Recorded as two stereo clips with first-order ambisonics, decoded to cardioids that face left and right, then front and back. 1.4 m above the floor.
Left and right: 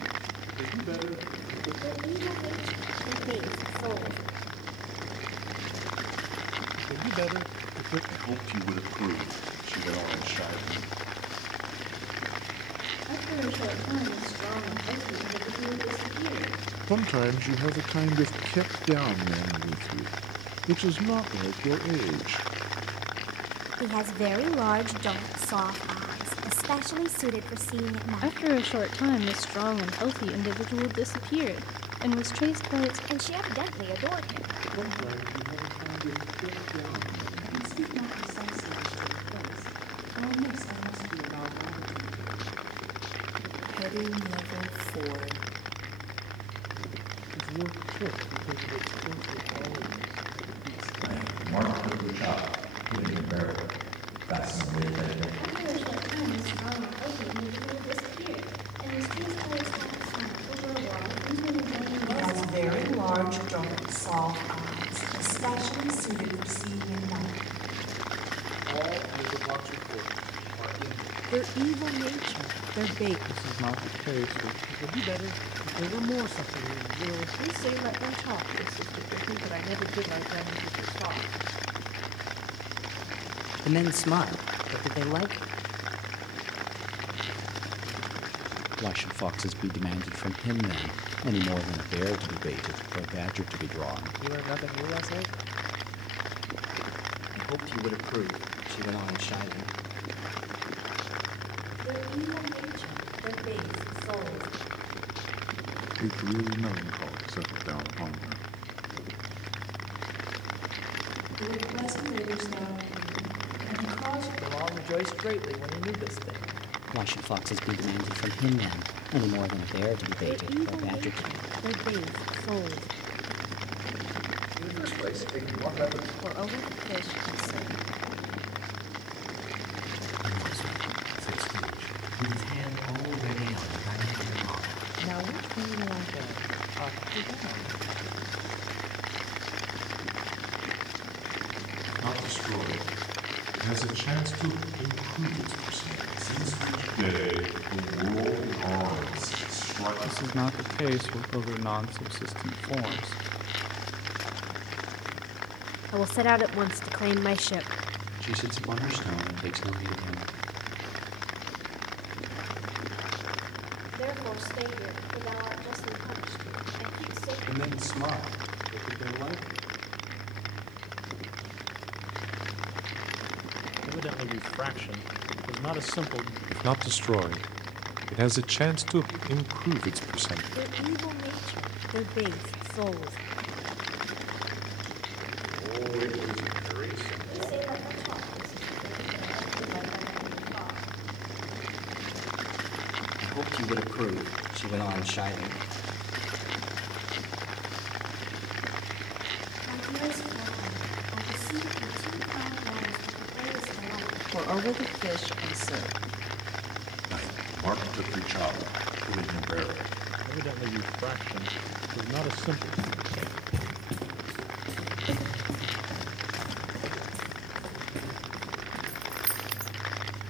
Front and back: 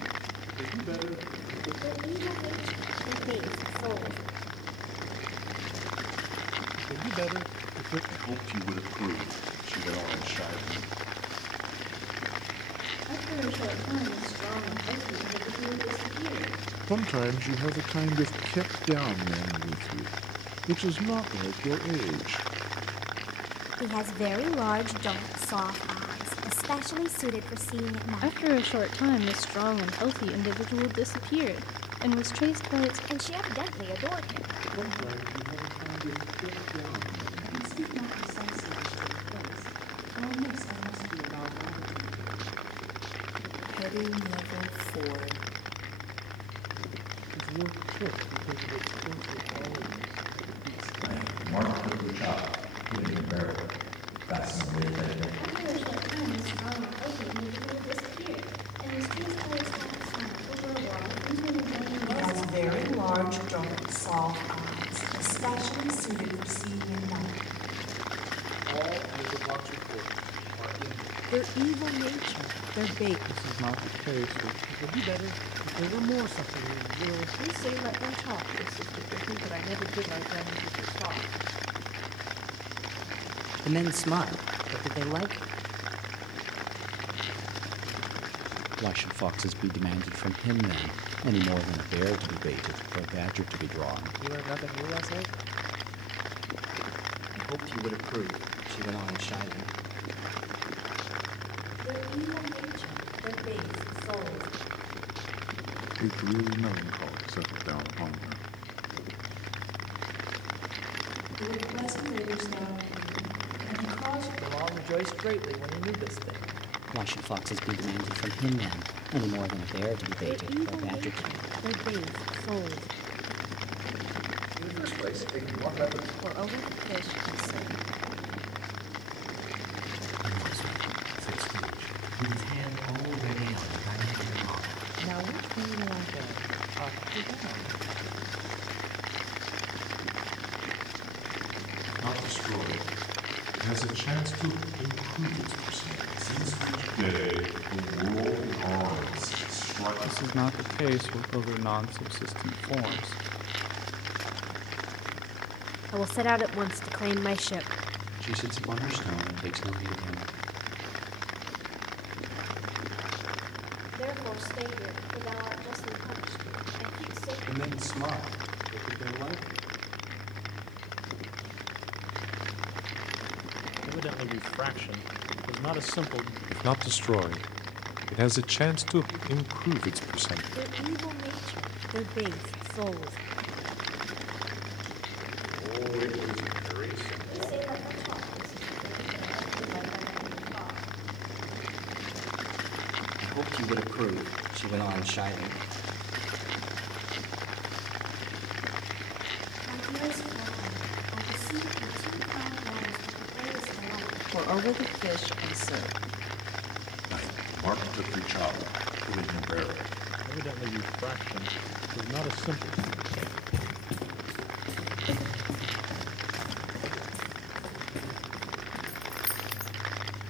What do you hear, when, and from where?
0.5 s a man speaking: 100° right, 3.5 m
1.8 s a woman speaking: 50° right, 3.5 m
6.8 s a man speaking: 105° right, 0.7 m
8.1 s a man speaking: 90° right, 2.5 m
13.1 s a woman speaking: 105° right, 4.5 m
16.9 s a man speaking: 110° right, 0.6 m
23.8 s a woman speaking: 65° right, 1.0 m
28.2 s a woman speaking: 30° left, 0.5 m
33.1 s a woman speaking: 100° right, 0.7 m
34.8 s a man speaking: 85° right, 4.5 m
37.4 s a woman speaking: 100° right, 3.5 m
43.7 s a woman speaking: 35° right, 2.5 m
47.4 s a man speaking: 150° right, 1.1 m
51.0 s a man speaking: 70° right, 9 m
55.4 s a woman speaking: 65° right, 6.5 m
62.1 s a woman speaking: 45° right, 6.5 m
68.7 s a man speaking: 115° right, 4.5 m
71.3 s a woman speaking: 35° right, 0.7 m
73.3 s a man speaking: 140° left, 0.8 m
74.7 s a man speaking: 175° left, 0.5 m
77.4 s a woman speaking: 95° right, 2.0 m
83.7 s a man speaking: 110° left, 1.0 m
88.8 s a man speaking: 175° left, 0.7 m
94.2 s a man speaking: 65° left, 0.8 m
97.3 s a man speaking: 95° left, 1.9 m
101.8 s a woman speaking: 75° right, 6.5 m
106.0 s a man speaking: 10° right, 1.1 m
111.4 s a woman speaking: 35° right, 6 m
114.4 s a man speaking: 155° left, 2.5 m
116.9 s a man speaking: 90° left, 0.8 m
120.2 s a woman speaking: 125° right, 0.6 m
124.6 s a man speaking: 145° right, 6.5 m
126.2 s a woman speaking: 150° left, 1.0 m
130.2 s a man speaking: 160° right, 5 m
135.0 s a woman speaking: 140° left, 1.6 m
141.9 s a man speaking: 85° right, 9 m
146.2 s a man speaking: 135° right, 6.5 m
150.0 s a man speaking: 10° left, 0.6 m
155.9 s a woman speaking: 80° left, 0.6 m
158.2 s a man speaking: 105° right, 3.5 m
163.9 s a woman speaking: 100° right, 4.5 m
167.5 s a man speaking: 115° right, 4 m
173.9 s a man speaking: 15° left, 0.9 m
176.5 s a man speaking: 40° right, 0.6 m
180.6 s a woman speaking: 115° left, 1.1 m
185.4 s a man speaking: 45° right, 5 m
187.3 s a woman speaking: 120° right, 7.5 m
193.2 s a man speaking: 160° left, 2.5 m
199.7 s a woman speaking: 125° right, 9.5 m
204.3 s a woman speaking: 10° right, 1.5 m
207.1 s a man speaking: 35° right, 2.5 m
210.3 s a man speaking: 85° right, 0.6 m
212.8 s running footsteps: 20° left, 2 m; by 218.8 s 55° right, 9 m
218.9 s keys jangling: 85° right, 2.5 m